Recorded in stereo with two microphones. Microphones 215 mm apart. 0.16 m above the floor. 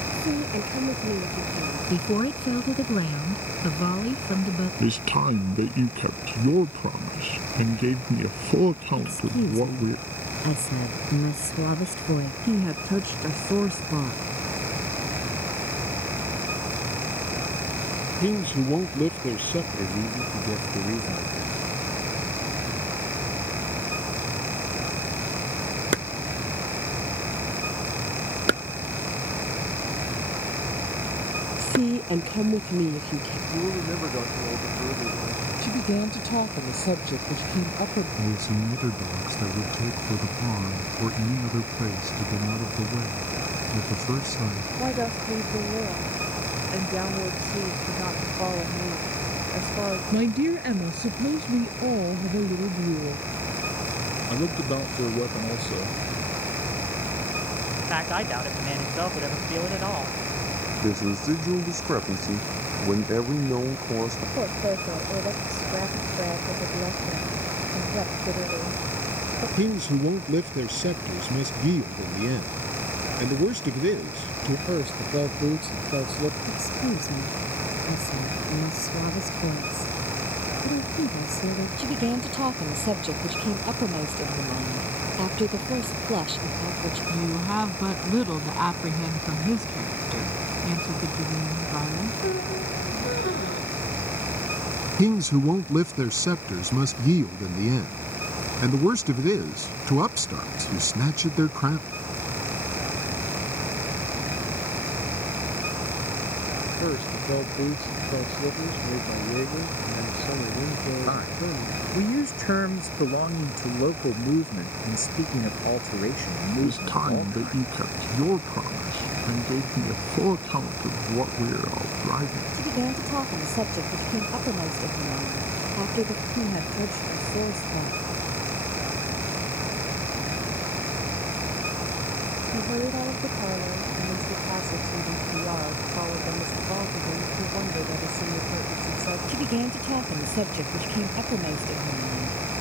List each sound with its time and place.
0.1 s a woman speaking: 45° right (ahead or behind)
1.9 s a woman speaking: 25° left (ahead or behind)
4.8 s a man speaking: 40° right (ahead or behind)
9.0 s a woman speaking: 85° left
12.4 s a woman speaking: 10° right (ahead or behind)
18.2 s a man speaking: 10° left (ahead or behind)
19.7 s a man speaking: 10° left (ahead or behind)
25.9 s chopping: 60° right (ahead or behind)
31.6 s a woman speaking: 25° right (ahead or behind)
33.5 s a man speaking: centre (ahead or behind)
35.6 s a woman speaking: 45° left (ahead or behind)
38.2 s a man speaking: 15° right (ahead or behind)
44.8 s a woman speaking: 5° right (ahead or behind)
50.1 s a woman speaking: 60° right (ahead or behind)
54.3 s a man speaking: 25° left (ahead or behind)
57.8 s a man speaking: 5° right (ahead or behind)
60.8 s a man speaking: 15° right (ahead or behind)
64.4 s a woman speaking: 15° right (ahead or behind)
69.6 s a man speaking: 65° right (ahead or behind)
74.7 s a man speaking: 25° right (ahead or behind)
76.5 s a woman speaking: 75° left (ahead or behind)
81.8 s a woman speaking: 25° right (ahead or behind)
87.1 s a woman speaking: 5° right (ahead or behind)
92.2 s a squeak: 55° left (ahead or behind)
95.0 s a man speaking: 15° right (ahead or behind)
106.8 s a man speaking: 60° left (ahead or behind)
110.7 s a man speaking: 65° left (ahead or behind)
116.6 s a man speaking: 20° right (ahead or behind)
122.5 s a woman speaking: 15° right (ahead or behind)
126.3 s a woman speaking: 45° left (ahead or behind)
132.5 s a woman speaking: 25° right (ahead or behind)
139.3 s a woman speaking: 40° right (ahead or behind)